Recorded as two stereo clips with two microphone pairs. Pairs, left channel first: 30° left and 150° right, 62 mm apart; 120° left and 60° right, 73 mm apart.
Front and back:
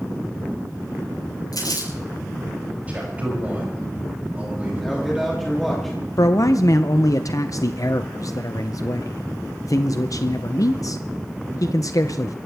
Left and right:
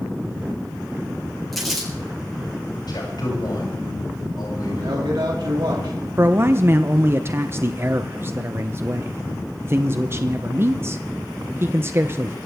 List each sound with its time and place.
1.5 s crumpling: 30° left, 8.5 m
2.9 s a man speaking: 145° left, 7 m
4.8 s a man speaking: 55° right, 2.5 m
6.2 s a man speaking: straight ahead, 0.5 m